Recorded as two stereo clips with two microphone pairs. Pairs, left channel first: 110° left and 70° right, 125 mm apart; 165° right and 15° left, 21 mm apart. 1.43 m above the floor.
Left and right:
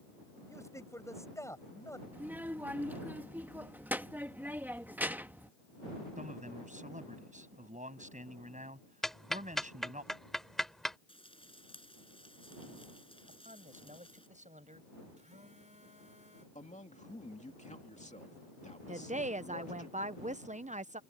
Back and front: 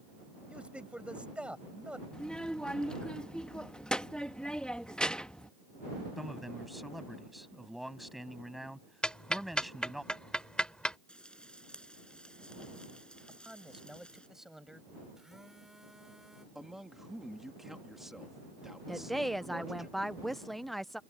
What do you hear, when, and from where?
0.5 s a man speaking: 45° left
2.1 s a child speaking: 140° right
6.2 s a man speaking: 70° right
9.0 s ticking: 165° right
11.1 s frying: 155° left
13.3 s a man speaking: 55° right
15.2 s a phone buzzing: 55° right
16.6 s a man speaking: 90° left
18.9 s a woman speaking: 85° right